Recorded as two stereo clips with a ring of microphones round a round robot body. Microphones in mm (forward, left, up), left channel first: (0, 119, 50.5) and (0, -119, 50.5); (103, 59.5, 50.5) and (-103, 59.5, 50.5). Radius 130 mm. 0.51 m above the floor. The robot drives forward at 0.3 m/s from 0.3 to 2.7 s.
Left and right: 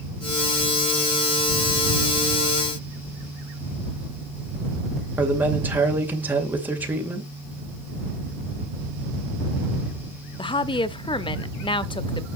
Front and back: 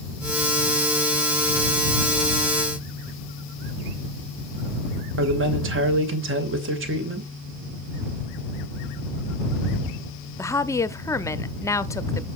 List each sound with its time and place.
5.2 s a man speaking: 170° right, 2.5 m
10.4 s a woman speaking: 55° left, 0.7 m